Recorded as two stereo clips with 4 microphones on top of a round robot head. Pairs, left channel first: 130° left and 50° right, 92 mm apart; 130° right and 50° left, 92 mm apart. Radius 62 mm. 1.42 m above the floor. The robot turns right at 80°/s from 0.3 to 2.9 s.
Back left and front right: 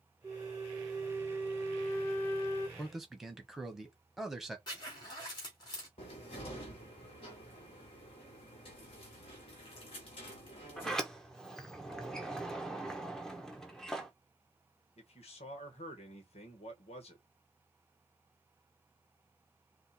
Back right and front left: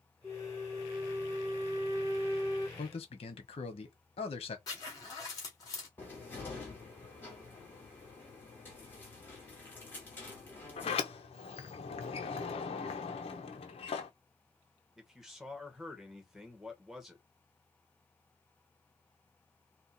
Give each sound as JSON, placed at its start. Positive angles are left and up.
{"t": 0.2, "sound": "a flute", "azimuth_deg": -75, "distance_m": 0.6}
{"t": 2.8, "sound": "a man speaking", "azimuth_deg": -150, "distance_m": 1.2}
{"t": 4.7, "sound": "a zipper", "azimuth_deg": 175, "distance_m": 3.0}
{"t": 6.0, "sound": "a cupboard door", "azimuth_deg": 160, "distance_m": 2.0}
{"t": 10.8, "sound": "a sliding door", "azimuth_deg": -145, "distance_m": 0.9}
{"t": 15.0, "sound": "a man speaking", "azimuth_deg": 135, "distance_m": 1.5}